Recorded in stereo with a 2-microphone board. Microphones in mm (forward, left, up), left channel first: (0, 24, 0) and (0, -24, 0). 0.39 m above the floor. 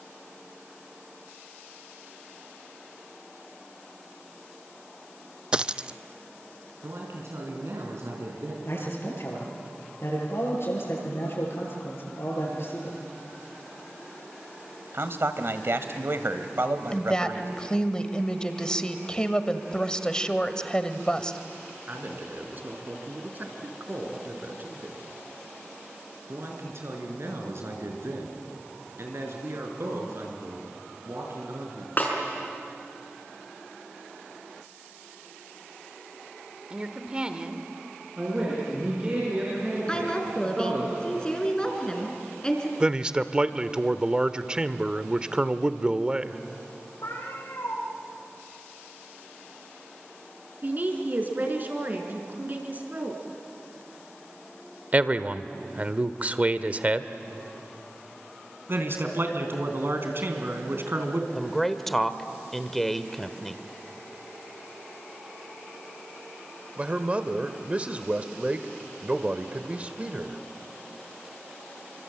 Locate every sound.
5.5 s a dropped coin: 20° right (ahead or behind), 0.6 m
6.8 s a man speaking: 75° right (ahead or behind), 4 m
8.6 s a man speaking: 60° left (ahead or behind), 9.5 m
14.9 s a man speaking: 60° right (ahead or behind), 1.8 m
16.9 s a woman speaking: 20° left (ahead or behind), 1.5 m
21.9 s a man speaking: 45° right (ahead or behind), 4 m
26.3 s a man speaking: 65° right (ahead or behind), 5.5 m
32.0 s a snare drum: 40° left (ahead or behind), 5.5 m
36.7 s a woman speaking: 20° right (ahead or behind), 1.3 m
38.2 s a man speaking: 25° right (ahead or behind), 5.5 m
39.9 s a woman speaking: 20° left (ahead or behind), 4.5 m
42.8 s a man speaking: 20° right (ahead or behind), 0.8 m
47.0 s a cat meowing: 85° left, 8.5 m
50.6 s a woman speaking: 40° right (ahead or behind), 4 m
54.9 s a man speaking: 30° right (ahead or behind), 1.0 m
58.7 s a man speaking: 55° right (ahead or behind), 3.5 m
61.4 s a woman speaking: 5° left (ahead or behind), 1.2 m
66.8 s a man speaking: 30° right (ahead or behind), 1.2 m